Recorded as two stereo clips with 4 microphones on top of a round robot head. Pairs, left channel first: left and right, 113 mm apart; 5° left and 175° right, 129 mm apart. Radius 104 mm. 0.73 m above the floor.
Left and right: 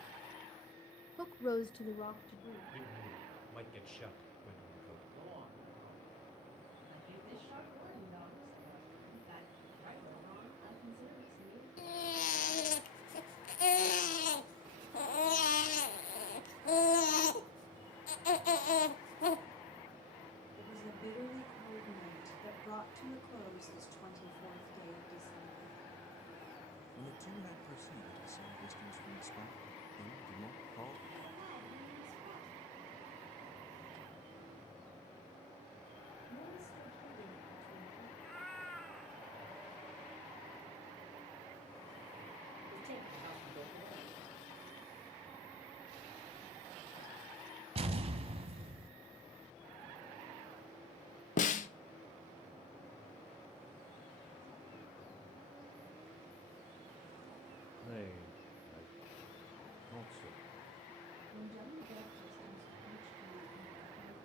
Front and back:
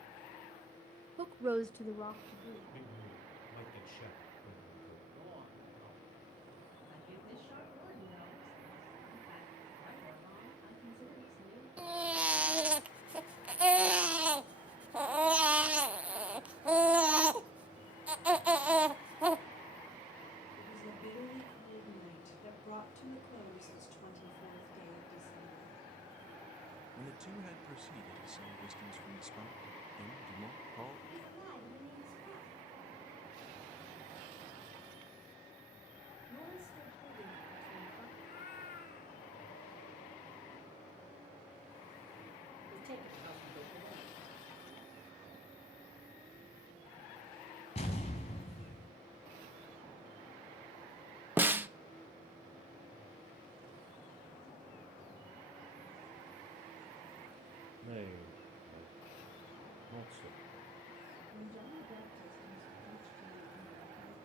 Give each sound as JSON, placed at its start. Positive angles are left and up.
{"t": 1.2, "sound": "a woman speaking", "azimuth_deg": -165, "distance_m": 0.6}
{"t": 2.7, "sound": "a man speaking", "azimuth_deg": 5, "distance_m": 3.5}
{"t": 5.1, "sound": "a man speaking", "azimuth_deg": -125, "distance_m": 1.8}
{"t": 6.9, "sound": "a woman speaking", "azimuth_deg": -90, "distance_m": 6.5}
{"t": 11.8, "sound": "a baby crying", "azimuth_deg": 100, "distance_m": 0.6}
{"t": 20.6, "sound": "a woman speaking", "azimuth_deg": 30, "distance_m": 3.0}
{"t": 27.0, "sound": "a man speaking", "azimuth_deg": 110, "distance_m": 0.7}
{"t": 31.1, "sound": "a woman speaking", "azimuth_deg": -90, "distance_m": 4.0}
{"t": 36.3, "sound": "a woman speaking", "azimuth_deg": 75, "distance_m": 3.0}
{"t": 38.2, "sound": "a cat meowing", "azimuth_deg": 5, "distance_m": 1.3}
{"t": 42.7, "sound": "a man speaking", "azimuth_deg": -125, "distance_m": 2.5}
{"t": 47.8, "sound": "an explosion", "azimuth_deg": -55, "distance_m": 1.2}
{"t": 51.4, "sound": "a snare drum", "azimuth_deg": 105, "distance_m": 0.7}
{"t": 57.8, "sound": "a man speaking", "azimuth_deg": 180, "distance_m": 0.9}
{"t": 61.3, "sound": "a woman speaking", "azimuth_deg": -120, "distance_m": 7.0}